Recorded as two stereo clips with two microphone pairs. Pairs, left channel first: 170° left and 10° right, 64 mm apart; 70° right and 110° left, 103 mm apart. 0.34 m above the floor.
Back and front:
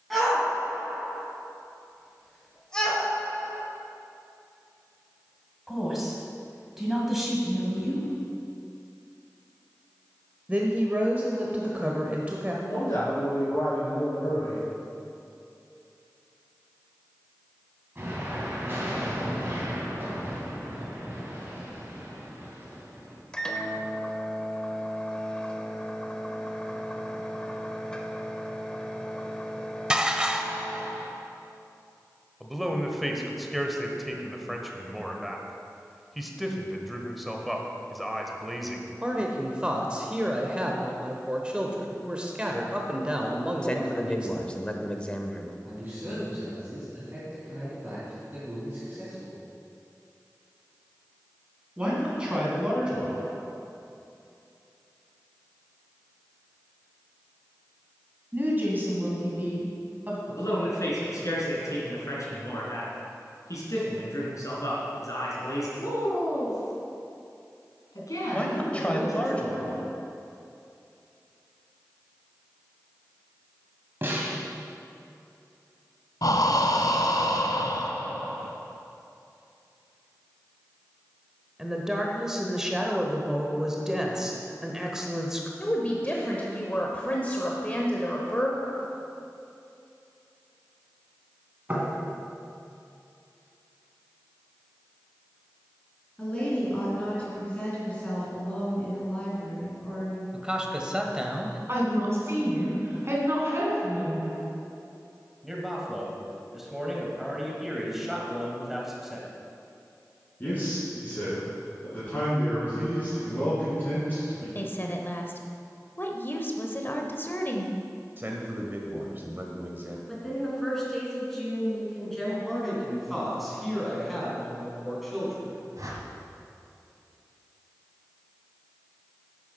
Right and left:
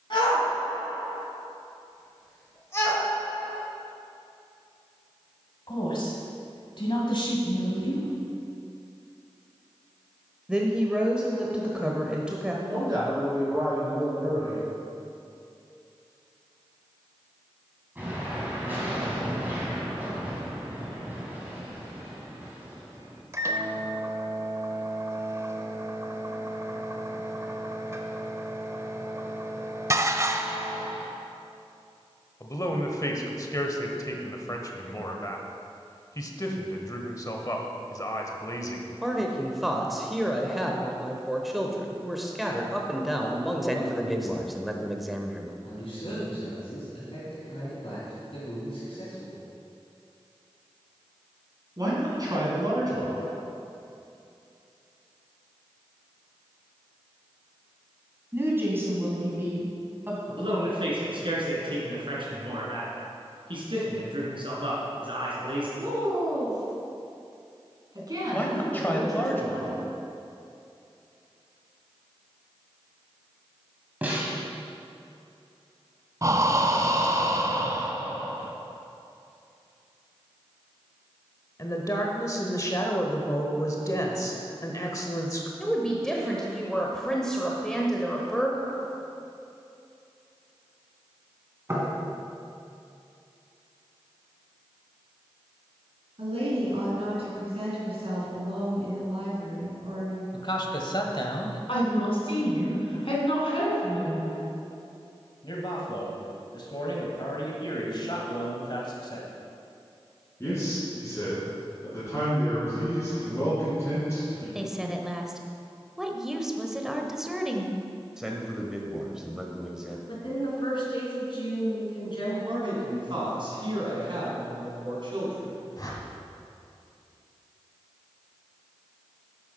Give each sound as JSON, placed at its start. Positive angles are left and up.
{"t": 0.1, "sound": "a shout", "azimuth_deg": -105, "distance_m": 3.0}
{"t": 5.7, "sound": "a woman speaking", "azimuth_deg": -95, "distance_m": 2.0}
{"t": 10.5, "sound": "a woman speaking", "azimuth_deg": 40, "distance_m": 1.0}
{"t": 12.6, "sound": "a man speaking", "azimuth_deg": 165, "distance_m": 4.0}
{"t": 17.9, "sound": "an explosion", "azimuth_deg": 40, "distance_m": 3.0}
{"t": 23.3, "sound": "a microwave", "azimuth_deg": 105, "distance_m": 0.9}
{"t": 29.9, "sound": "dishes clattering", "azimuth_deg": 65, "distance_m": 0.8}
{"t": 32.4, "sound": "a man speaking", "azimuth_deg": -100, "distance_m": 1.2}
{"t": 39.0, "sound": "a man speaking", "azimuth_deg": 30, "distance_m": 0.9}
{"t": 43.6, "sound": "a man speaking", "azimuth_deg": -170, "distance_m": 0.9}
{"t": 45.6, "sound": "a man speaking", "azimuth_deg": -70, "distance_m": 3.5}
{"t": 51.8, "sound": "a man speaking", "azimuth_deg": 65, "distance_m": 3.5}
{"t": 58.3, "sound": "a woman speaking", "azimuth_deg": 45, "distance_m": 3.0}
{"t": 60.3, "sound": "a man speaking", "azimuth_deg": 140, "distance_m": 3.5}
{"t": 65.8, "sound": "a woman speaking", "azimuth_deg": 160, "distance_m": 3.0}
{"t": 68.3, "sound": "a man speaking", "azimuth_deg": -135, "distance_m": 1.8}
{"t": 74.0, "sound": "a snare drum", "azimuth_deg": 40, "distance_m": 2.0}
{"t": 76.2, "sound": "breathing", "azimuth_deg": 165, "distance_m": 1.0}
{"t": 81.6, "sound": "a woman speaking", "azimuth_deg": -90, "distance_m": 1.1}
{"t": 85.6, "sound": "a woman speaking", "azimuth_deg": -150, "distance_m": 1.1}
{"t": 91.7, "sound": "knocking", "azimuth_deg": 50, "distance_m": 2.5}
{"t": 96.2, "sound": "a woman speaking", "azimuth_deg": 100, "distance_m": 3.0}
{"t": 100.3, "sound": "a man speaking", "azimuth_deg": -85, "distance_m": 1.3}
{"t": 101.7, "sound": "a woman speaking", "azimuth_deg": -55, "distance_m": 3.5}
{"t": 105.4, "sound": "a man speaking", "azimuth_deg": -95, "distance_m": 1.7}
{"t": 110.4, "sound": "a man speaking", "azimuth_deg": -135, "distance_m": 4.0}
{"t": 114.5, "sound": "a woman speaking", "azimuth_deg": -170, "distance_m": 1.0}
{"t": 118.2, "sound": "a man speaking", "azimuth_deg": 30, "distance_m": 1.3}
{"t": 120.1, "sound": "a woman speaking", "azimuth_deg": -105, "distance_m": 3.5}
{"t": 122.5, "sound": "a man speaking", "azimuth_deg": 80, "distance_m": 3.5}
{"t": 125.8, "sound": "a whoosh", "azimuth_deg": -20, "distance_m": 1.9}